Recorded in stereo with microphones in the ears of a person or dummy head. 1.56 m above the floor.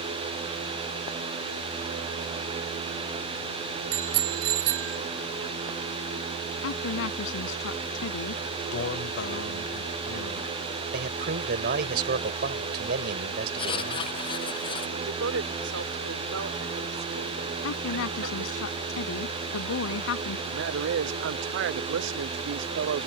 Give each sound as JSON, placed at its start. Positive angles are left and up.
{"t": 3.9, "sound": "a bicycle bell", "side_deg": -75}
{"t": 6.6, "sound": "a woman speaking", "side_deg": 80}
{"t": 8.7, "sound": "a man speaking", "side_deg": 75}
{"t": 10.9, "sound": "a man speaking", "side_deg": -50}
{"t": 13.6, "sound": "writing", "side_deg": 25}
{"t": 15.0, "sound": "a woman speaking", "side_deg": -85}
{"t": 17.6, "sound": "a woman speaking", "side_deg": 90}
{"t": 20.5, "sound": "a man speaking", "side_deg": -70}